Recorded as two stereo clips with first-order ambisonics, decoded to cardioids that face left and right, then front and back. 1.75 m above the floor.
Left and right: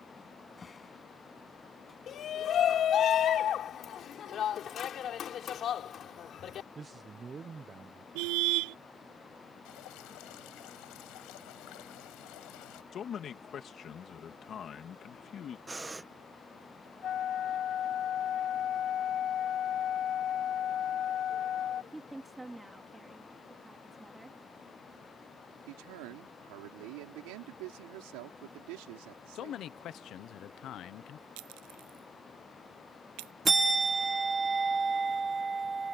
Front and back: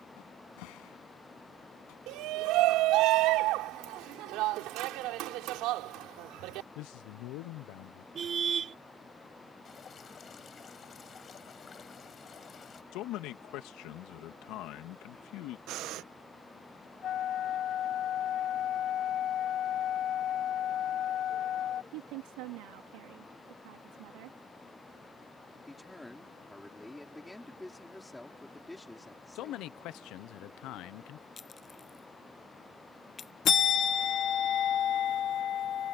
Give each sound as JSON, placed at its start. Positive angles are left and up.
{"t": 0.2, "sound": "a cupboard door", "azimuth_deg": 15}
{"t": 2.1, "sound": "a shout", "azimuth_deg": 145}
{"t": 6.8, "sound": "a man speaking", "azimuth_deg": -20}
{"t": 8.2, "sound": "a car horn", "azimuth_deg": -110}
{"t": 9.7, "sound": "dripping", "azimuth_deg": 65}
{"t": 12.9, "sound": "a man speaking", "azimuth_deg": 30}
{"t": 15.7, "sound": "breathing", "azimuth_deg": -170}
{"t": 17.0, "sound": "a flute", "azimuth_deg": 45}
{"t": 21.9, "sound": "a woman speaking", "azimuth_deg": -175}
{"t": 25.7, "sound": "a man speaking", "azimuth_deg": -85}
{"t": 29.4, "sound": "a man speaking", "azimuth_deg": 40}
{"t": 31.4, "sound": "a clink", "azimuth_deg": -70}
{"t": 33.5, "sound": "a bell", "azimuth_deg": -20}